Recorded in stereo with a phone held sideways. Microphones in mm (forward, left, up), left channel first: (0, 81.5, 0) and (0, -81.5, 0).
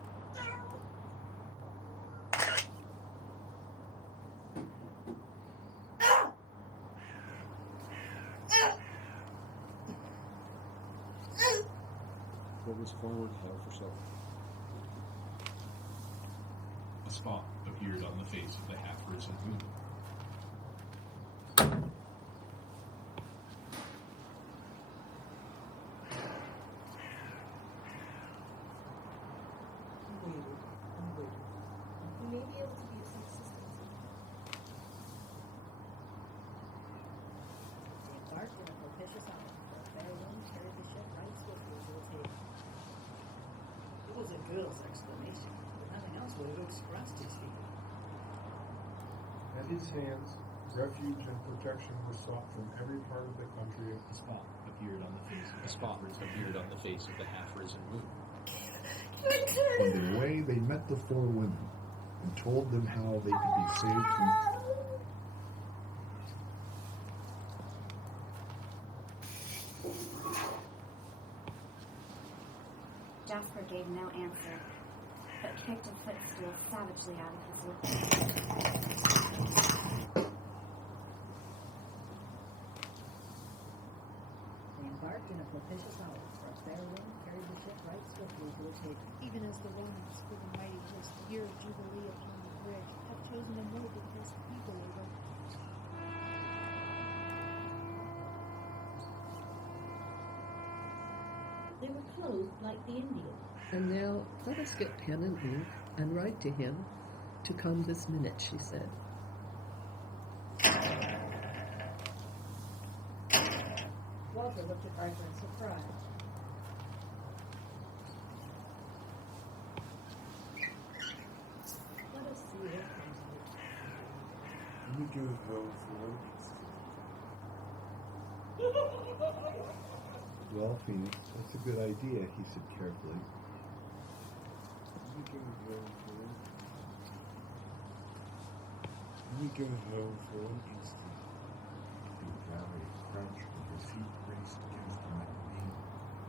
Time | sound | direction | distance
0.3 | a cat meowing | 20° left (ahead or behind) | 1.1 m
2.3 | a camera shutter | 15° left (ahead or behind) | 0.6 m
4.5 | tapping | 65° left (ahead or behind) | 1.9 m
6.0 | a shout | 55° right (ahead or behind) | 1.1 m
12.7 | a man speaking | 40° left (ahead or behind) | 0.7 m
17.1 | a man speaking | 45° left (ahead or behind) | 2.5 m
21.6 | a door slam | 25° left (ahead or behind) | 0.7 m
23.7 | a gunshot | 25° right (ahead or behind) | 0.9 m
30.1 | a woman speaking | 40° left (ahead or behind) | 1.3 m
32.2 | a woman speaking | 85° right | 1.4 m
38.1 | a man speaking | 55° left (ahead or behind) | 0.8 m
44.1 | a man speaking | 60° right (ahead or behind) | 1.4 m
49.5 | a man speaking | 80° left | 2.5 m
54.1 | a man speaking | 60° right (ahead or behind) | 1.9 m
55.6 | a man speaking | 35° right (ahead or behind) | 0.8 m
58.5 | a sneeze | 55° left (ahead or behind) | 1.7 m
59.8 | a man speaking | 50° right (ahead or behind) | 0.8 m
63.3 | a scream | 10° left (ahead or behind) | 0.7 m
69.2 | a toilet flushing | 60° left (ahead or behind) | 2.5 m
73.3 | a woman speaking | 10° left (ahead or behind) | 1.1 m
77.8 | chewing | 50° right (ahead or behind) | 0.9 m
80.2 | a snare drum | 25° left (ahead or behind) | 1.2 m
84.8 | a man speaking | 60° right (ahead or behind) | 0.7 m
89.2 | a woman speaking | 55° left (ahead or behind) | 0.6 m
95.9 | a trumpet | 60° left (ahead or behind) | 1.4 m
101.8 | a woman speaking | 50° right (ahead or behind) | 1.4 m
103.7 | a woman speaking | 75° left (ahead or behind) | 0.6 m
110.6 | a door slam | 50° left (ahead or behind) | 0.8 m
114.3 | a woman speaking | 40° left (ahead or behind) | 2.0 m
120.6 | a squeak | 20° right (ahead or behind) | 1.3 m
122.1 | a woman speaking | 50° right (ahead or behind) | 1.4 m
124.8 | a man speaking | 15° right (ahead or behind) | 1.0 m
128.6 | laughter | 45° left (ahead or behind) | 1.8 m
130.5 | a man speaking | 50° right (ahead or behind) | 0.7 m
135.0 | a man speaking | 60° left (ahead or behind) | 1.6 m
139.3 | a man speaking | 55° right (ahead or behind) | 0.5 m
142.2 | a man speaking | 80° left | 2.5 m